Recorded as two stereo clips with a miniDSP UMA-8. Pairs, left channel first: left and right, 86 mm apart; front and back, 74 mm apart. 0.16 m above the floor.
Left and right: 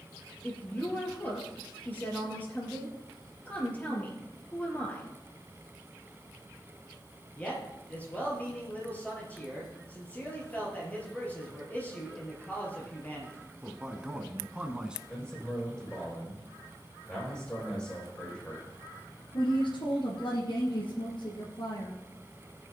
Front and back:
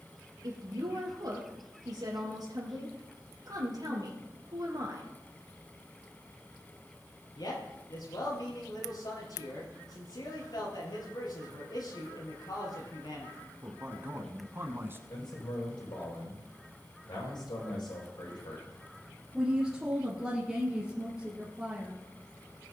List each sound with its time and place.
0.4 s a woman speaking: 160° left, 4 m
7.4 s a man speaking: 20° left, 4 m
13.6 s a man speaking: 160° right, 1.3 m
15.1 s a man speaking: 15° left, 7.5 m
19.3 s a woman speaking: 100° left, 2.5 m